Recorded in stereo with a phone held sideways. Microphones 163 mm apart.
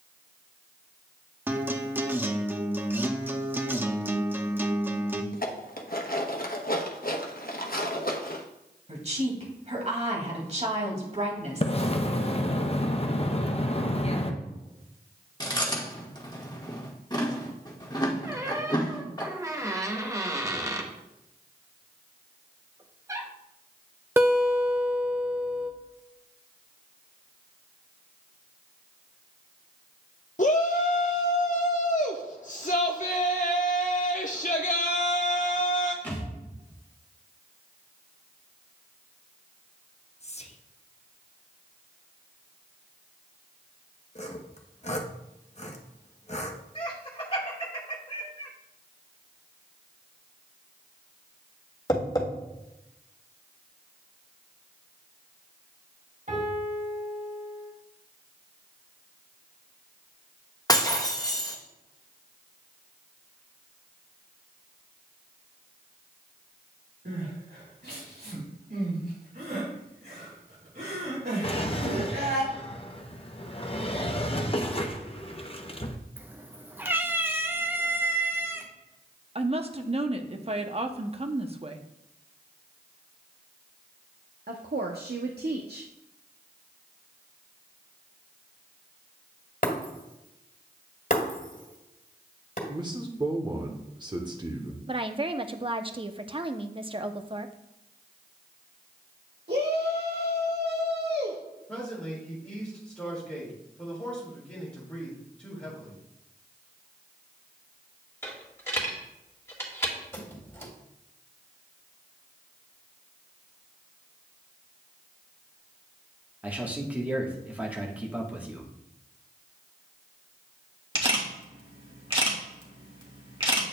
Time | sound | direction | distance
1.5 | a guitar | 10° right (ahead or behind) | 0.6 m
5.3 | dishes clattering | 60° left (ahead or behind) | 0.9 m
8.9 | a woman speaking | 45° right (ahead or behind) | 2 m
11.6 | a splash | 40° left (ahead or behind) | 0.6 m
15.4 | chewing | 25° left (ahead or behind) | 1.3 m
18.2 | a squeak | 20° right (ahead or behind) | 0.7 m
24.2 | a guitar | 15° right (ahead or behind) | 1.1 m
30.4 | a shout | 50° left (ahead or behind) | 0.6 m
36.0 | a thud | 10° left (ahead or behind) | 3 m
40.2 | whispering | 40° left (ahead or behind) | 0.7 m
44.1 | sawing | 45° left (ahead or behind) | 0.8 m
46.8 | laughter | 35° left (ahead or behind) | 2.0 m
51.9 | tapping | 25° left (ahead or behind) | 1.8 m
56.3 | a piano | 55° right (ahead or behind) | 2.5 m
60.7 | breaking glass | 20° left (ahead or behind) | 0.8 m
67.0 | crying | 80° right | 4 m
71.4 | a drawer | 35° left (ahead or behind) | 0.6 m
76.2 | a cat meowing | 10° right (ahead or behind) | 0.6 m
79.3 | a woman speaking | 40° right (ahead or behind) | 0.6 m
84.5 | a woman speaking | 75° right (ahead or behind) | 0.7 m
89.6 | breaking glass | 55° left (ahead or behind) | 1.6 m
92.7 | a man speaking | 25° right (ahead or behind) | 0.8 m
94.9 | a woman speaking | 30° right (ahead or behind) | 0.5 m
99.5 | a shout | 80° right | 1.7 m
101.7 | a man speaking | 5° left (ahead or behind) | 3.5 m
108.2 | a dropped coin | 15° left (ahead or behind) | 1.9 m
110.1 | a squeak | 15° left (ahead or behind) | 2 m
116.4 | a man speaking | 10° right (ahead or behind) | 1.2 m
121.0 | a camera shutter | 30° right (ahead or behind) | 1.4 m